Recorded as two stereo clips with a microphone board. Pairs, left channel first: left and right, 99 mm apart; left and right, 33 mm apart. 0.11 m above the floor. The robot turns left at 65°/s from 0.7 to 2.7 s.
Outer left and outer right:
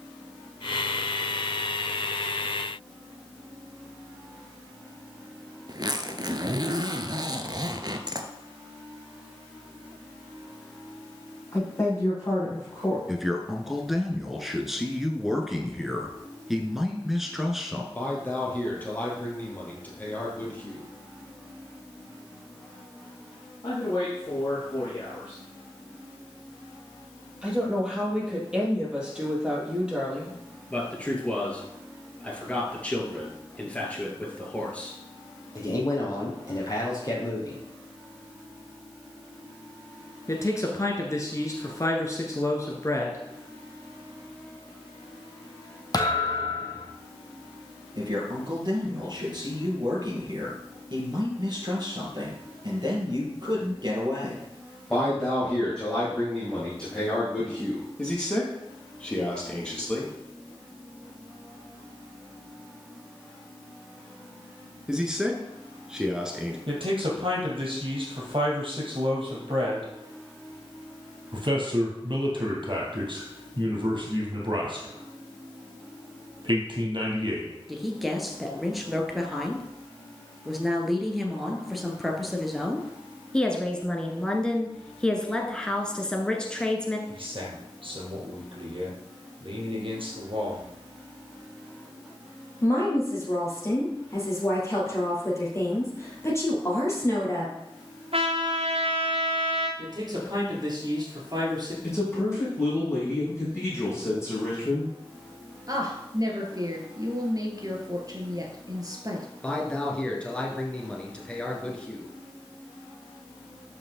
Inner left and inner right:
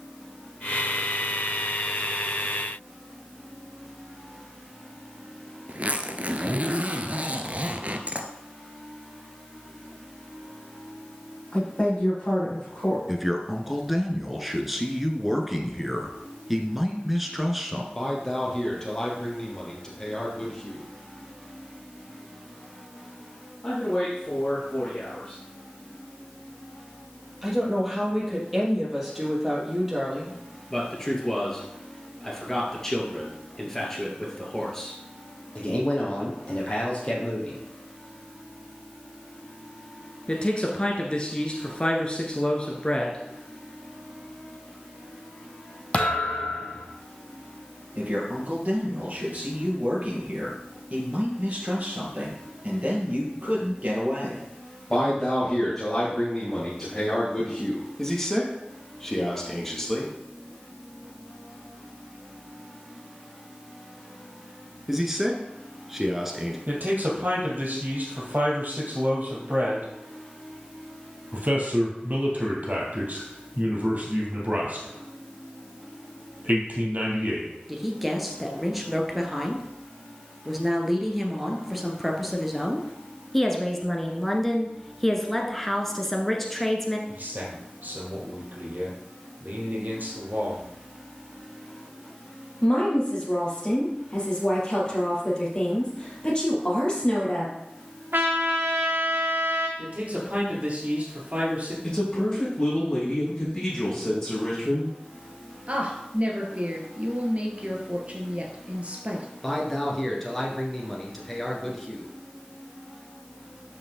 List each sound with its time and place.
5.7 s a zipper: 45° right (ahead or behind), 0.7 m
11.5 s a woman speaking: 30° left (ahead or behind), 5 m
13.1 s a man speaking: 5° right (ahead or behind), 1.1 m
17.9 s a man speaking: 20° left (ahead or behind), 2.5 m
23.6 s a man speaking: 40° left (ahead or behind), 4.5 m
27.4 s a woman speaking: 10° right (ahead or behind), 3.5 m
30.7 s a man speaking: 15° left (ahead or behind), 2.5 m
35.5 s a man speaking: 35° left (ahead or behind), 3 m
40.3 s a man speaking: 30° left (ahead or behind), 1.3 m
45.9 s a thud: 40° left (ahead or behind), 1.8 m
48.0 s a man speaking: 45° right (ahead or behind), 3 m
54.9 s a man speaking: 10° left (ahead or behind), 5 m
58.0 s a man speaking: 10° left (ahead or behind), 2.5 m
64.9 s a man speaking: 5° right (ahead or behind), 1.2 m
66.7 s a man speaking: 65° right (ahead or behind), 3 m
71.3 s a man speaking: 55° right (ahead or behind), 2.5 m
77.7 s a woman speaking: centre (ahead or behind), 1.5 m
83.3 s a woman speaking: 10° left (ahead or behind), 1.2 m
87.1 s a man speaking: 65° right (ahead or behind), 3 m
92.6 s a woman speaking: 30° left (ahead or behind), 3 m
98.1 s a trumpet: 85° right, 1.6 m
99.8 s a man speaking: 45° right (ahead or behind), 2.5 m
101.8 s a man speaking: 30° left (ahead or behind), 5.5 m
105.7 s a woman speaking: 40° right (ahead or behind), 1.9 m
109.4 s a man speaking: 10° left (ahead or behind), 1.7 m